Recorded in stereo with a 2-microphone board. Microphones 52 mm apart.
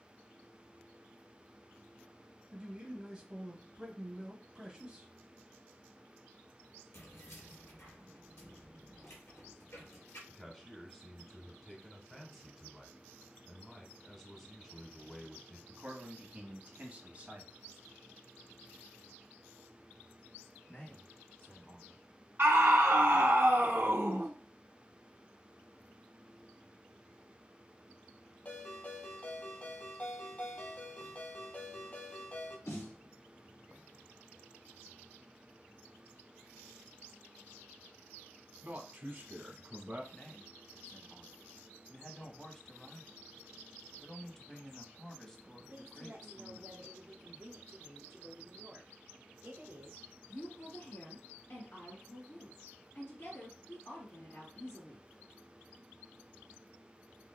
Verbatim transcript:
I do eat a nice bowl of Britain milk, Precious. The cashier seemed to have taken a fancy to Mike, and Mike, as was usually the way with him. The courtroom became intensely silent. Nay, said Holmes. Oh! Not too scared to come back. Nay, said Holmes. We had no horse to ride, but only to bring in a harvest for the grapes. Please let me know whether it would be convenient to you to go to New York. If it is, you pull the hair, and I pull you. And together, we ought to get it out easily.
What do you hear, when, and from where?
2.5 s a man speaking: 15° right (ahead or behind), 1.0 m
6.9 s keys jangling: 50° left (ahead or behind), 3 m
10.3 s a man speaking: 5° right (ahead or behind), 1.2 m
15.7 s a man speaking: 30° right (ahead or behind), 1.2 m
20.7 s a man speaking: 30° left (ahead or behind), 1.8 m
22.4 s a scream: 50° right (ahead or behind), 2.5 m
28.4 s a ringtone: 35° left (ahead or behind), 2 m
32.7 s a snare drum: 60° left (ahead or behind), 3 m
38.6 s a man speaking: 40° right (ahead or behind), 1.6 m
40.1 s a man speaking: 10° left (ahead or behind), 1.0 m
45.7 s a woman speaking: 40° right (ahead or behind), 1.6 m
50.3 s a woman speaking: 40° left (ahead or behind), 3 m